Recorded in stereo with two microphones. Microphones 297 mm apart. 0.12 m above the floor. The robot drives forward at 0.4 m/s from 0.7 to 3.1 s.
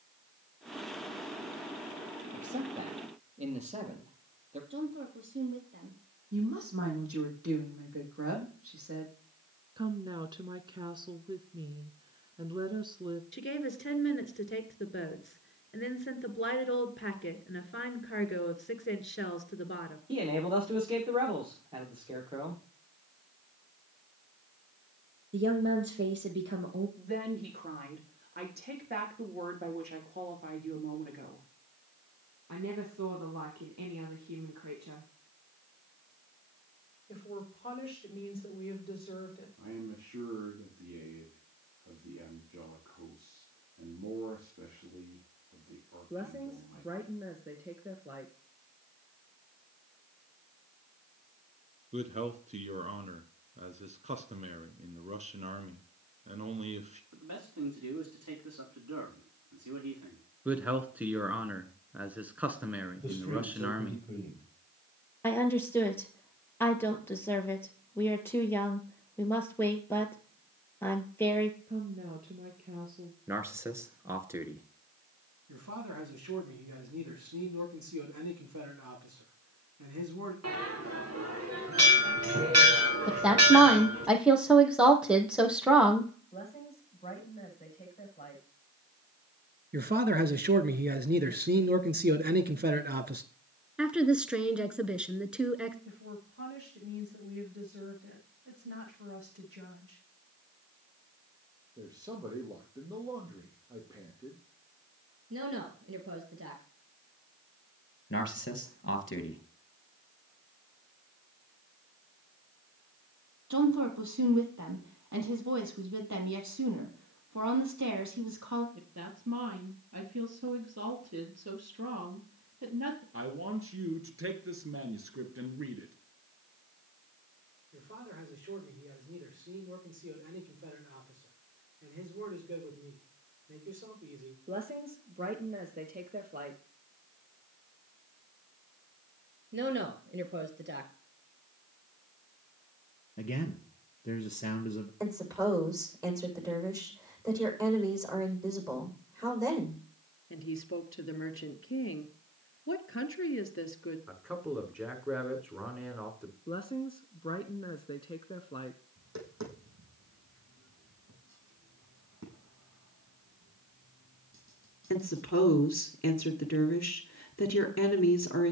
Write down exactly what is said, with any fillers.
Except that, in the seventh, the Dunkirk was soon with them. You must mind what you are doing, my good Grubb, she said. Come now to my castle with me, and let us live. She gave us ten minutes to take to the boats, and then sent the blighted old packet and a fine cargo of six-inch shells to the bottom. He enabled us to escape the rebels, added the Scarecrow. The young man's face had become open. Then, he cried, I take back the word by which I qualified you a moment ago. I never saw the like in any other human creature. If we're punished, it means that we have deserved it. I am assured of the aid of the angelic hosts, and more especially of the Archangel. Blessings brighten as they take their flight. Good health to your honor, as is customary in the Russian army, and only if... But the best thing to do is to take this up to Durham, and see what he thinks. Good health to your honor, as is customary the in the Russian army. I understood. I don't deserve it. We are too young. We must wait, but I'm very... Come now to my castle. Narcissus, off duty. Your father has assured me he has neither seen nor concealed any Confederate officer, and his word... But that's mine. I feel so exalted, so strong. Blessings brighten as they take their flight. Your father has assured me he has neither seen nor concealed any Confederate officer. After this strange exhibition, the two ex... If we're punished, it means that we have deserved it. It's not for us to judge. There's somebody locked in the laundry, I panted. No, no, interposed the doc. Narcissus, off duty. Dunkirk was soon with them, and his voice was with them yet sooner, for on the stairs he was called... If that's mine, I feel so exalted, so strong, that nothing... I want you to take this manuscript and read it. Your father has assured me he has neither seen nor concealed any Confederate officer, and his word is good with me. Make yourself easy. Blessings brighten as they take their flight. No, no, interposed the doc. Again, there's a sound as of... And suppose, answered the dervish, that your enemies are invisible. How then? And he spoke to the merchant king. What country is this good? A couple of jackrabbits run in off the... Blessings brighten as they take their flight. And suppose, answered the dervish, that your enemies are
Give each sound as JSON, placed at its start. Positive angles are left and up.
{"t": 2.3, "sound": "a man speaking", "side_deg": -25, "distance_m": 3.5}
{"t": 4.7, "sound": "a woman speaking", "side_deg": -40, "distance_m": 4.0}
{"t": 6.3, "sound": "a woman speaking", "side_deg": -50, "distance_m": 4.5}
{"t": 9.8, "sound": "a woman speaking", "side_deg": -15, "distance_m": 1.2}
{"t": 13.3, "sound": "a woman speaking", "side_deg": 40, "distance_m": 2.0}
{"t": 20.1, "sound": "a man speaking", "side_deg": -15, "distance_m": 8.0}
{"t": 25.3, "sound": "a woman speaking", "side_deg": -40, "distance_m": 3.5}
{"t": 27.0, "sound": "a woman speaking", "side_deg": -35, "distance_m": 5.5}
{"t": 32.5, "sound": "a woman speaking", "side_deg": -65, "distance_m": 3.0}
{"t": 37.1, "sound": "a woman speaking", "side_deg": 20, "distance_m": 7.5}
{"t": 39.6, "sound": "a man speaking", "side_deg": -60, "distance_m": 5.0}
{"t": 46.1, "sound": "a woman speaking", "side_deg": -10, "distance_m": 2.0}
{"t": 51.9, "sound": "a man speaking", "side_deg": -25, "distance_m": 1.5}
{"t": 57.1, "sound": "a man speaking", "side_deg": -75, "distance_m": 6.5}
{"t": 60.5, "sound": "a man speaking", "side_deg": -5, "distance_m": 1.6}
{"t": 63.0, "sound": "a man speaking", "side_deg": -20, "distance_m": 9.5}
{"t": 65.2, "sound": "a woman speaking", "side_deg": 10, "distance_m": 3.0}
{"t": 71.7, "sound": "a woman speaking", "side_deg": -30, "distance_m": 2.5}
{"t": 73.3, "sound": "a man speaking", "side_deg": -10, "distance_m": 1.8}
{"t": 75.5, "sound": "a man speaking", "side_deg": -80, "distance_m": 5.5}
{"t": 80.4, "sound": "a bell", "side_deg": -55, "distance_m": 4.0}
{"t": 83.1, "sound": "a woman speaking", "side_deg": -5, "distance_m": 3.5}
{"t": 86.3, "sound": "a woman speaking", "side_deg": 20, "distance_m": 8.0}
{"t": 89.7, "sound": "a man speaking", "side_deg": -35, "distance_m": 1.3}
{"t": 93.8, "sound": "a woman speaking", "side_deg": -5, "distance_m": 1.5}
{"t": 95.8, "sound": "a woman speaking", "side_deg": -50, "distance_m": 9.5}
{"t": 101.8, "sound": "a man speaking", "side_deg": -15, "distance_m": 3.5}
{"t": 105.3, "sound": "a woman speaking", "side_deg": -50, "distance_m": 2.5}
{"t": 108.1, "sound": "a man speaking", "side_deg": 45, "distance_m": 2.5}
{"t": 113.5, "sound": "a woman speaking", "side_deg": -70, "distance_m": 4.0}
{"t": 118.8, "sound": "a woman speaking", "side_deg": -60, "distance_m": 3.5}
{"t": 123.1, "sound": "a man speaking", "side_deg": -50, "distance_m": 2.0}
{"t": 127.7, "sound": "a man speaking", "side_deg": -40, "distance_m": 7.0}
{"t": 134.5, "sound": "a woman speaking", "side_deg": -30, "distance_m": 3.0}
{"t": 139.5, "sound": "a woman speaking", "side_deg": -40, "distance_m": 2.5}
{"t": 143.2, "sound": "a man speaking", "side_deg": 25, "distance_m": 1.7}
{"t": 145.0, "sound": "a woman speaking", "side_deg": -15, "distance_m": 7.0}
{"t": 150.3, "sound": "a woman speaking", "side_deg": 50, "distance_m": 1.8}
{"t": 154.1, "sound": "a man speaking", "side_deg": -5, "distance_m": 7.5}
{"t": 156.5, "sound": "a woman speaking", "side_deg": 20, "distance_m": 1.2}
{"t": 159.0, "sound": "tapping", "side_deg": -65, "distance_m": 4.0}
{"t": 164.9, "sound": "a woman speaking", "side_deg": 50, "distance_m": 1.8}